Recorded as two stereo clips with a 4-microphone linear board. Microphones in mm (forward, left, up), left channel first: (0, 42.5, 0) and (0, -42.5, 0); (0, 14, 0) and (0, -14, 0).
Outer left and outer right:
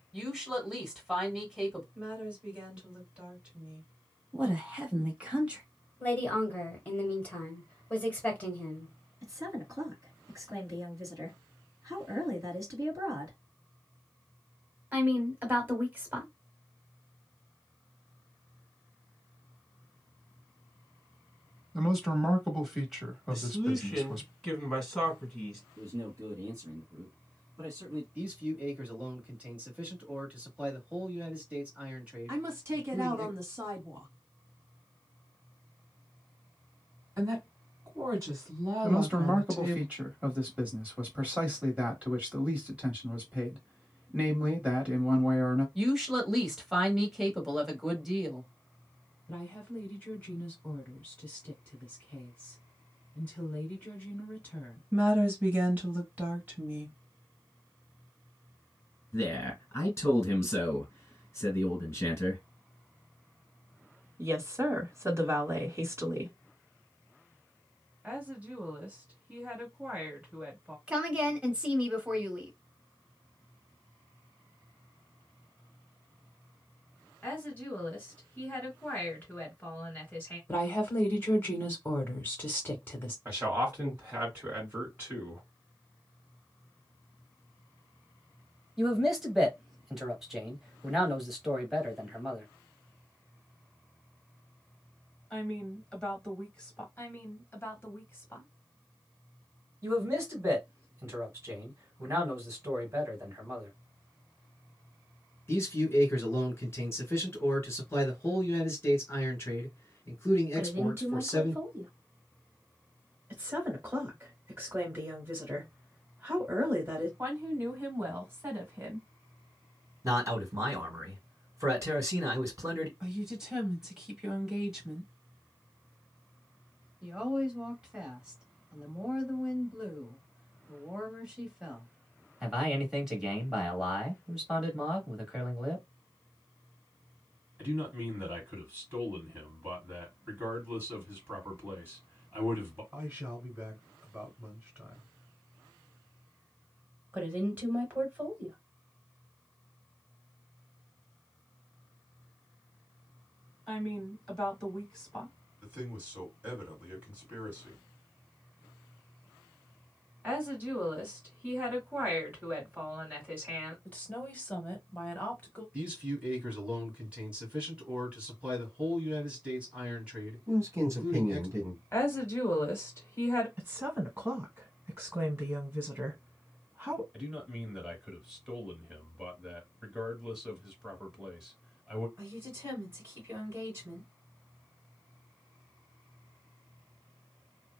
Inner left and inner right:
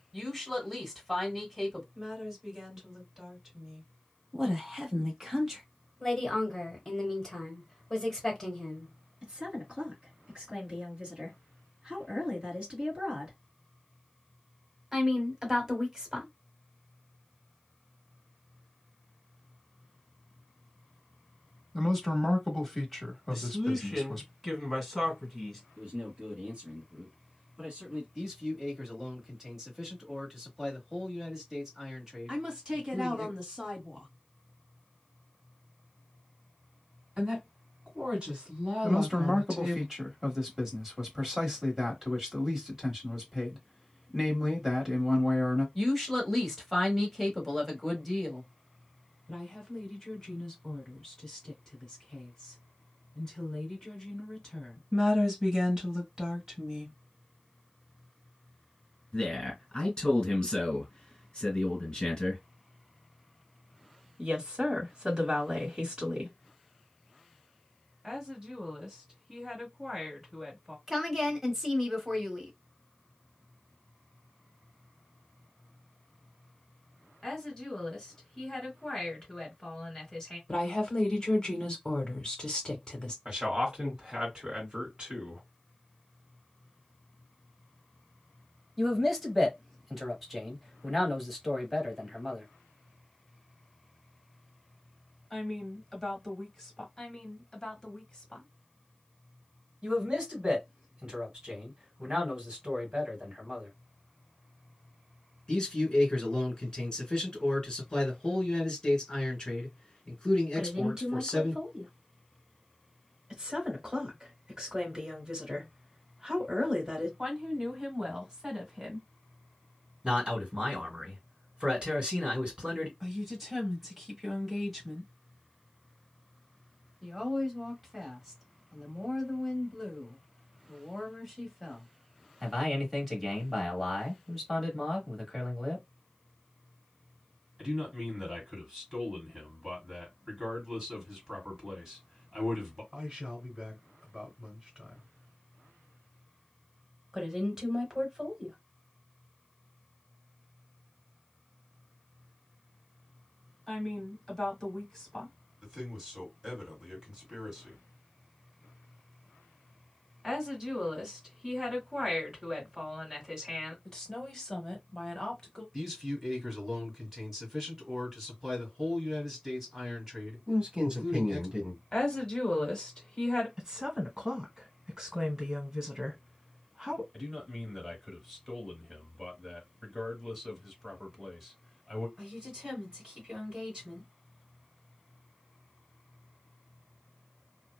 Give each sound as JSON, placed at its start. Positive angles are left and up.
{"t": 0.1, "sound": "a woman speaking", "side_deg": -5, "distance_m": 1.8}
{"t": 1.9, "sound": "a woman speaking", "side_deg": -15, "distance_m": 1.7}
{"t": 4.3, "sound": "a woman speaking", "side_deg": -15, "distance_m": 1.0}
{"t": 6.0, "sound": "a woman speaking", "side_deg": 20, "distance_m": 1.3}
{"t": 9.2, "sound": "a woman speaking", "side_deg": -40, "distance_m": 1.8}
{"t": 14.9, "sound": "a woman speaking", "side_deg": -25, "distance_m": 1.2}
{"t": 21.7, "sound": "a man speaking", "side_deg": 0, "distance_m": 1.1}
{"t": 23.3, "sound": "a man speaking", "side_deg": 5, "distance_m": 1.7}
{"t": 25.8, "sound": "a man speaking", "side_deg": -45, "distance_m": 1.5}
{"t": 28.1, "sound": "a man speaking", "side_deg": -20, "distance_m": 1.2}
{"t": 32.3, "sound": "a woman speaking", "side_deg": -35, "distance_m": 1.7}
{"t": 37.2, "sound": "a woman speaking", "side_deg": -35, "distance_m": 1.8}
{"t": 38.8, "sound": "a man speaking", "side_deg": -20, "distance_m": 1.1}
{"t": 45.8, "sound": "a woman speaking", "side_deg": -5, "distance_m": 0.9}
{"t": 49.3, "sound": "a woman speaking", "side_deg": 20, "distance_m": 1.5}
{"t": 54.9, "sound": "a woman speaking", "side_deg": -25, "distance_m": 1.6}
{"t": 59.1, "sound": "a man speaking", "side_deg": 30, "distance_m": 1.6}
{"t": 64.2, "sound": "a woman speaking", "side_deg": -35, "distance_m": 1.5}
{"t": 68.0, "sound": "a woman speaking", "side_deg": -20, "distance_m": 1.1}
{"t": 70.9, "sound": "a woman speaking", "side_deg": -15, "distance_m": 1.0}
{"t": 77.2, "sound": "a woman speaking", "side_deg": 20, "distance_m": 1.7}
{"t": 80.5, "sound": "a woman speaking", "side_deg": 25, "distance_m": 1.0}
{"t": 83.2, "sound": "a man speaking", "side_deg": -25, "distance_m": 1.7}
{"t": 88.8, "sound": "a man speaking", "side_deg": -5, "distance_m": 1.0}
{"t": 95.3, "sound": "a woman speaking", "side_deg": 10, "distance_m": 1.2}
{"t": 97.0, "sound": "a woman speaking", "side_deg": 25, "distance_m": 1.2}
{"t": 99.8, "sound": "a man speaking", "side_deg": -35, "distance_m": 1.9}
{"t": 105.5, "sound": "a man speaking", "side_deg": 25, "distance_m": 1.5}
{"t": 110.5, "sound": "a woman speaking", "side_deg": -30, "distance_m": 1.4}
{"t": 113.3, "sound": "a woman speaking", "side_deg": -25, "distance_m": 1.2}
{"t": 117.2, "sound": "a woman speaking", "side_deg": -30, "distance_m": 1.5}
{"t": 120.0, "sound": "a man speaking", "side_deg": -40, "distance_m": 1.8}
{"t": 123.0, "sound": "a woman speaking", "side_deg": -5, "distance_m": 1.2}
{"t": 127.0, "sound": "a woman speaking", "side_deg": -10, "distance_m": 0.9}
{"t": 132.4, "sound": "a man speaking", "side_deg": -5, "distance_m": 1.2}
{"t": 137.6, "sound": "a man speaking", "side_deg": -25, "distance_m": 1.9}
{"t": 142.9, "sound": "a man speaking", "side_deg": -15, "distance_m": 1.4}
{"t": 147.1, "sound": "a woman speaking", "side_deg": -25, "distance_m": 1.2}
{"t": 153.7, "sound": "a woman speaking", "side_deg": 10, "distance_m": 1.4}
{"t": 155.6, "sound": "a man speaking", "side_deg": -20, "distance_m": 1.9}
{"t": 160.2, "sound": "a woman speaking", "side_deg": -25, "distance_m": 1.7}
{"t": 163.8, "sound": "a woman speaking", "side_deg": 20, "distance_m": 1.0}
{"t": 165.7, "sound": "a man speaking", "side_deg": -15, "distance_m": 1.7}
{"t": 170.5, "sound": "a man speaking", "side_deg": -35, "distance_m": 1.3}
{"t": 171.9, "sound": "a woman speaking", "side_deg": 30, "distance_m": 1.0}
{"t": 173.6, "sound": "a woman speaking", "side_deg": -20, "distance_m": 1.5}
{"t": 177.1, "sound": "a man speaking", "side_deg": -10, "distance_m": 1.0}
{"t": 182.2, "sound": "a woman speaking", "side_deg": -30, "distance_m": 1.7}